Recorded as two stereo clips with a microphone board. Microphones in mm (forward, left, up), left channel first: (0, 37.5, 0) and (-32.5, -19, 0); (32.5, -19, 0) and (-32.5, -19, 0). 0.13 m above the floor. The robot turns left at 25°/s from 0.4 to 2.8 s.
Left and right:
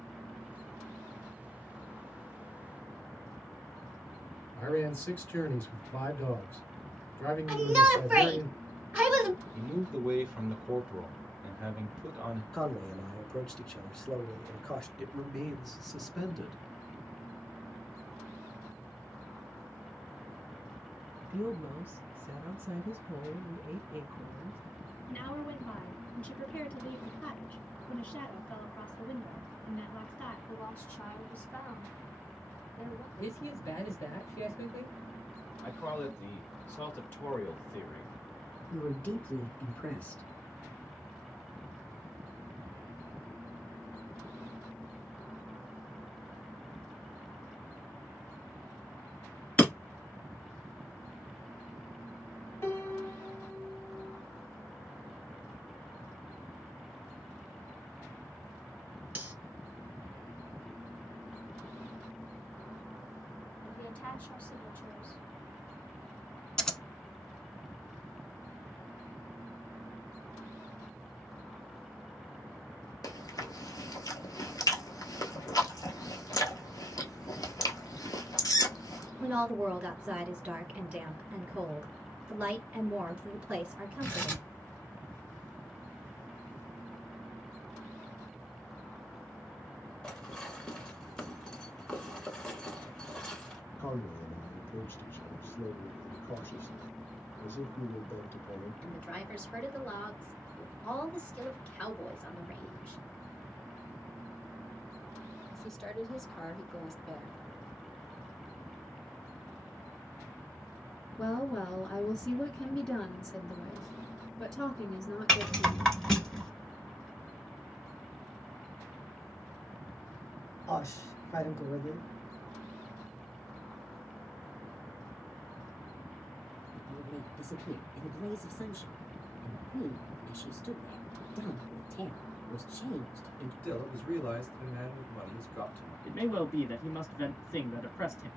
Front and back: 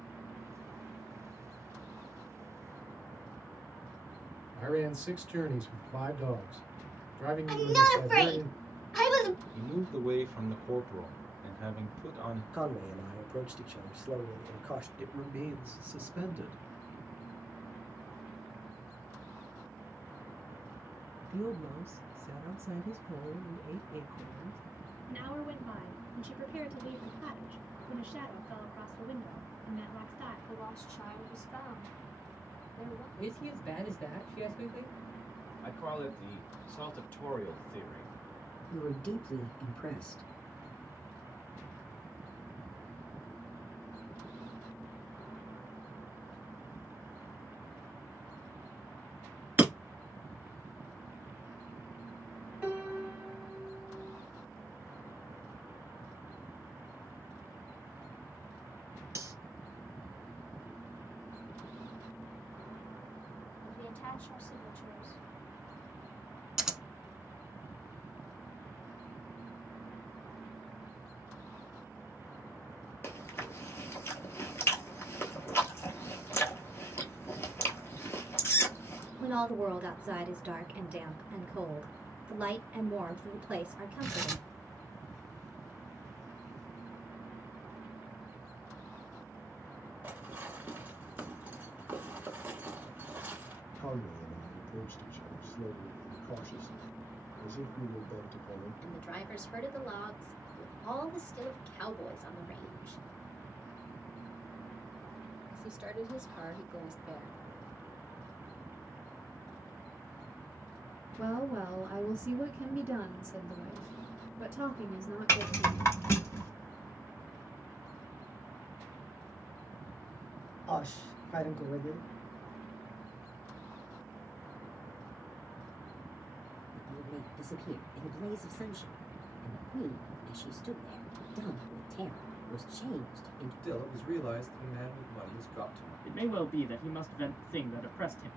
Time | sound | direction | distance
4.5 | a man speaking | 105° left | 1.7 m
7.5 | a shout | 75° right | 1.1 m
9.5 | a man speaking | straight behind | 1.1 m
12.5 | a man speaking | 125° left | 1.1 m
15.0 | a man speaking | 150° left | 1.1 m
21.3 | a woman speaking | 160° right | 1.3 m
25.1 | a woman speaking | 115° left | 1.8 m
30.5 | a woman speaking | 45° left | 1.7 m
33.2 | a man speaking | 70° left | 1.8 m
35.6 | a man speaking | 40° left | 1.5 m
38.7 | a woman speaking | 35° left | 1.3 m
49.6 | breaking glass | 120° left | 1.3 m
52.6 | a piano | 105° left | 1.7 m
59.1 | cutlery clinking | 170° right | 1.0 m
63.6 | a woman speaking | 20° left | 1.7 m
66.6 | scissors | 115° left | 0.6 m
73.0 | chewing | 50° left | 0.7 m
79.2 | a woman speaking | 155° right | 1.4 m
84.0 | tearing paper | 55° left | 1.7 m
90.0 | dishes clattering | 130° left | 1.1 m
93.8 | a man speaking | 35° left | 1.3 m
98.8 | a woman speaking | 25° left | 1.4 m
105.5 | a woman speaking | 140° left | 1.0 m
111.2 | a woman speaking | 125° left | 1.4 m
115.3 | a rattle | 20° right | 1.0 m
120.7 | a man speaking | 55° left | 1.4 m
126.8 | a woman speaking | 80° left | 1.9 m
133.6 | a man speaking | 40° left | 1.8 m
136.0 | a man speaking | 40° left | 1.5 m